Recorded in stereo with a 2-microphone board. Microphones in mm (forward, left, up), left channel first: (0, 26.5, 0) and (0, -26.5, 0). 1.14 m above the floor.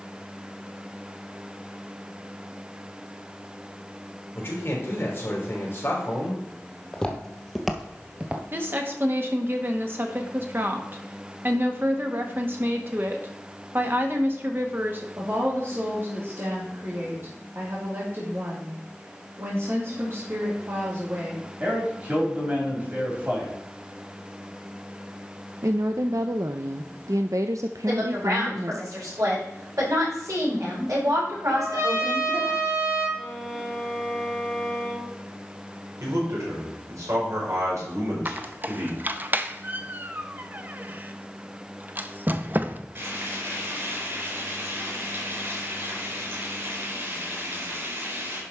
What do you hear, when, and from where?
4.3 s a man speaking: 45° left (ahead or behind), 4.5 m
6.9 s footsteps: 15° left (ahead or behind), 1.7 m; by 8.4 s 25° right (ahead or behind), 1.2 m
8.5 s a woman speaking: 40° right (ahead or behind), 1.4 m
15.2 s a woman speaking: 55° right (ahead or behind), 3 m
21.6 s a man speaking: 30° right (ahead or behind), 3.5 m
25.6 s a woman speaking: 75° right (ahead or behind), 0.5 m
27.9 s a woman speaking: 80° right, 6 m
31.5 s a trumpet: 80° right, 6 m
33.2 s a violin: 20° left (ahead or behind), 2 m
36.0 s a man speaking: 80° right, 5 m
38.2 s a squeak: 35° right (ahead or behind), 0.6 m
43.0 s frying: 55° right (ahead or behind), 5 m